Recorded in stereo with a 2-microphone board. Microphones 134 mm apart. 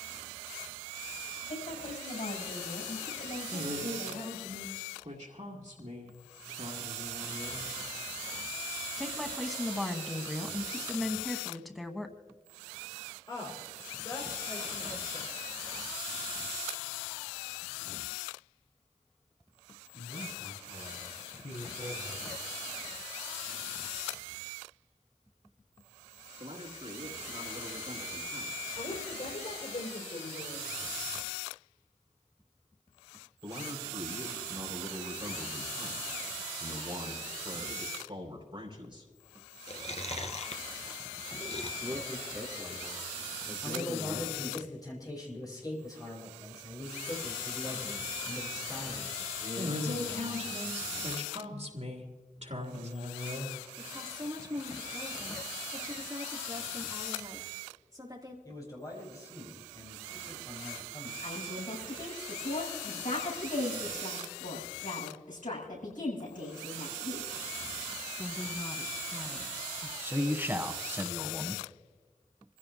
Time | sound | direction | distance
1.5 | a woman speaking | 70° left (ahead or behind) | 8 m
3.5 | a woman speaking | 65° right (ahead or behind) | 2 m
9.0 | a woman speaking | centre (ahead or behind) | 1.1 m
13.3 | a woman speaking | 30° left (ahead or behind) | 4.5 m
19.9 | a man speaking | 65° left (ahead or behind) | 6 m
26.4 | a man speaking | 55° right (ahead or behind) | 2.5 m
28.8 | a woman speaking | 70° left (ahead or behind) | 6 m
33.4 | a man speaking | 35° right (ahead or behind) | 4 m
39.7 | chewing | 55° left (ahead or behind) | 0.9 m
41.8 | a man speaking | 10° right (ahead or behind) | 4 m
43.6 | a man speaking | 30° left (ahead or behind) | 6 m
49.6 | a woman speaking | 55° right (ahead or behind) | 3 m
53.8 | a woman speaking | 25° right (ahead or behind) | 3 m
58.5 | a man speaking | 25° left (ahead or behind) | 5.5 m
61.2 | a woman speaking | 80° left | 9 m
68.2 | a woman speaking | 15° left (ahead or behind) | 1.4 m
70.0 | a man speaking | 15° right (ahead or behind) | 1.0 m